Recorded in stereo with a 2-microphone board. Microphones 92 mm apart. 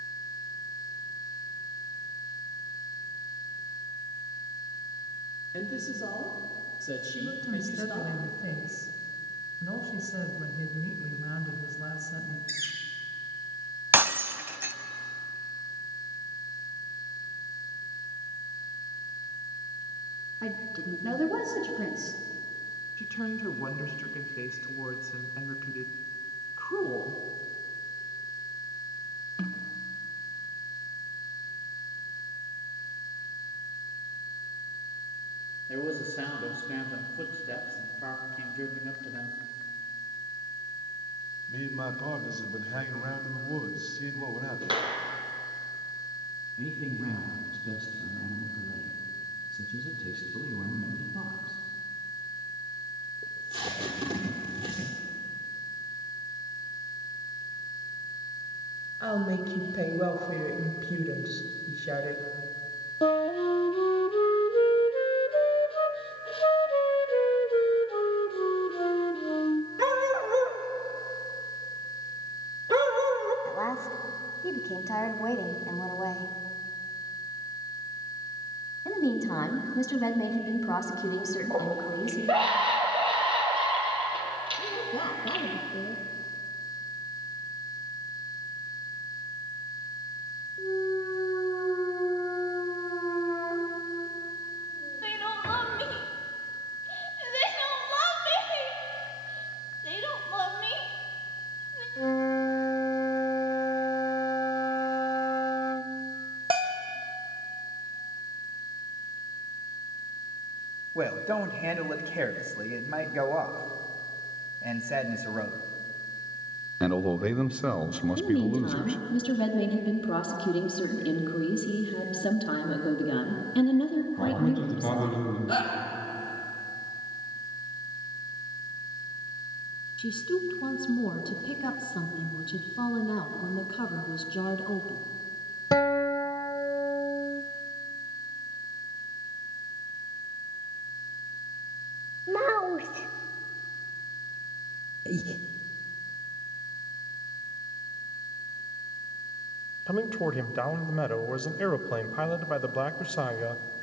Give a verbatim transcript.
And this is all? Said He she, looked him and you steadily in the stopped. face, and all she said when he had neatly rounded his last sentence, I didn't know there was such a prince. She turned her wonder-stricken face towards him and repeated, "Cruel." There was a sound of scrambling footsteps, and Parker came dribbling up to them. Me and my partners have been hanging around in the woods, seeing what would happen. Anything round is best for an animal to lay, such as a tastefully ornamented box. I'll make you pay well for your impudence, he shouted. At last, he became tired of waiting and went away. In the meantime, Mister Redmayne had been prosecuting certain inquiries he... Yeah, that would be good. They don't love me. They don't love me. They don't love me. Well, don't handle it carelessly. It might go off. And sadness erode. And although they themselves must be the losers. Mister Redmayne had been prosecuting certain inquiries he had some time ago begun, and another quite new one. She stooped once more to pick up something which had fallen out when the cover was jarred open. Mouse! Coming toward him down the meadow was an aeroplane piloted by the Black Usaga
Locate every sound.
5.5 s a man speaking: 30° left (ahead or behind), 5.5 m
7.1 s a woman speaking: 40° right (ahead or behind), 3 m
12.5 s a bird: 30° right (ahead or behind), 3.5 m
13.9 s breaking glass: 20° right (ahead or behind), 0.9 m
20.4 s a woman speaking: 45° right (ahead or behind), 3.5 m
23.0 s a woman speaking: 30° left (ahead or behind), 2.5 m
29.4 s a snare drum: 60° right (ahead or behind), 2 m
35.7 s a man speaking: 25° right (ahead or behind), 4.5 m
41.5 s a man speaking: 50° right (ahead or behind), 2 m
44.6 s a clap: 60° right (ahead or behind), 3.5 m
46.6 s a man speaking: 55° right (ahead or behind), 3 m
53.2 s tape being pulled: 70° right (ahead or behind), 8 m
59.0 s a woman speaking: 45° right (ahead or behind), 3.5 m
63.0 s a flute: 75° left (ahead or behind), 1.5 m
69.8 s a dog barking: 45° right (ahead or behind), 2 m
73.5 s a woman speaking: 30° left (ahead or behind), 2 m
78.8 s a woman speaking: 35° left (ahead or behind), 2.5 m
81.5 s a scream: 60° right (ahead or behind), 7.5 m
84.6 s a woman speaking: 60° left (ahead or behind), 3.5 m
90.6 s a clunk: 30° left (ahead or behind), 1.8 m
95.0 s crying: 20° left (ahead or behind), 2.5 m
102.0 s a flute: 40° left (ahead or behind), 0.7 m
106.5 s a bell: 75° right (ahead or behind), 2.5 m
111.0 s a man speaking: 25° right (ahead or behind), 1.7 m
116.8 s a man speaking: 10° right (ahead or behind), 0.9 m
118.2 s a woman speaking: 70° left (ahead or behind), 3 m
124.2 s a man speaking: 40° left (ahead or behind), 7.5 m
125.5 s a shout: 55° left (ahead or behind), 4.5 m
130.0 s a woman speaking: 60° left (ahead or behind), 3 m
135.7 s a guitar: 45° left (ahead or behind), 0.8 m
142.3 s a child speaking: 25° right (ahead or behind), 0.6 m
145.1 s breathing: 80° right, 1.4 m
149.9 s a man speaking: 10° left (ahead or behind), 1.0 m